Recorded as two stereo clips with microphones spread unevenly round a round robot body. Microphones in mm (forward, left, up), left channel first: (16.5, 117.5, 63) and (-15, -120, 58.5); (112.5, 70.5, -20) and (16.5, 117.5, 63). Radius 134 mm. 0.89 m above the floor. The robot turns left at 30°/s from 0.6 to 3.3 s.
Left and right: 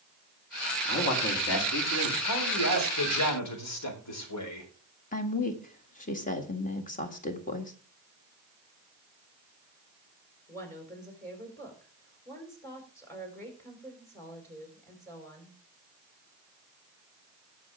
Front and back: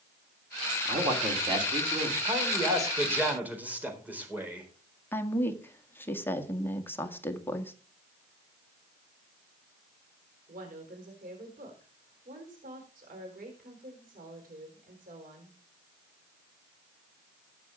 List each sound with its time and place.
0.8 s a man speaking: 120° left, 3 m; by 2.1 s 85° left, 3 m
2.2 s a man speaking: 105° left, 4 m; by 4.7 s 70° left, 4 m
5.1 s a woman speaking: 25° left, 1.8 m
10.5 s a woman speaking: 160° left, 4 m